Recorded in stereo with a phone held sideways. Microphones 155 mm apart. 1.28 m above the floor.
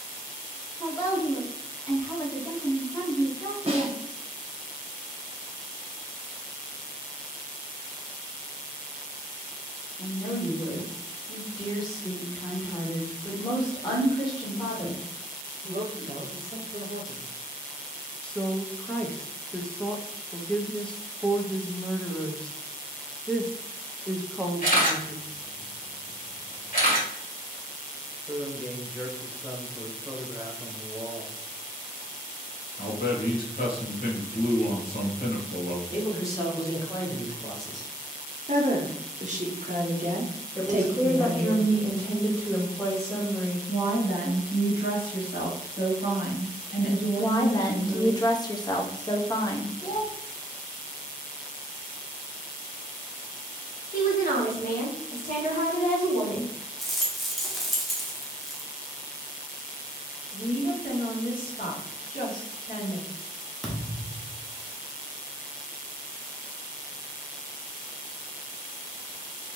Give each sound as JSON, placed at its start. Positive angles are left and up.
{"t": 0.8, "sound": "a woman speaking", "side_deg": 20, "distance_m": 1.1}
{"t": 3.7, "sound": "a snare drum", "side_deg": -40, "distance_m": 0.8}
{"t": 10.0, "sound": "a woman speaking", "side_deg": 20, "distance_m": 1.4}
{"t": 15.6, "sound": "a man speaking", "side_deg": -65, "distance_m": 0.8}
{"t": 18.2, "sound": "a woman speaking", "side_deg": 5, "distance_m": 0.5}
{"t": 24.6, "sound": "a camera shutter", "side_deg": 60, "distance_m": 2.0}
{"t": 28.3, "sound": "a man speaking", "side_deg": -5, "distance_m": 1.0}
{"t": 32.8, "sound": "a man speaking", "side_deg": 75, "distance_m": 1.5}
{"t": 35.9, "sound": "a man speaking", "side_deg": 25, "distance_m": 1.2}
{"t": 38.5, "sound": "a woman speaking", "side_deg": -50, "distance_m": 0.9}
{"t": 40.5, "sound": "a woman speaking", "side_deg": 5, "distance_m": 1.5}
{"t": 43.7, "sound": "a woman speaking", "side_deg": 80, "distance_m": 1.6}
{"t": 47.2, "sound": "a woman speaking", "side_deg": 25, "distance_m": 0.6}
{"t": 49.8, "sound": "a child speaking", "side_deg": 55, "distance_m": 0.9}
{"t": 53.9, "sound": "a woman speaking", "side_deg": 65, "distance_m": 1.5}
{"t": 56.8, "sound": "a rattle", "side_deg": 0, "distance_m": 0.7}
{"t": 60.3, "sound": "a woman speaking", "side_deg": 60, "distance_m": 1.6}
{"t": 63.6, "sound": "a thud", "side_deg": 0, "distance_m": 0.8}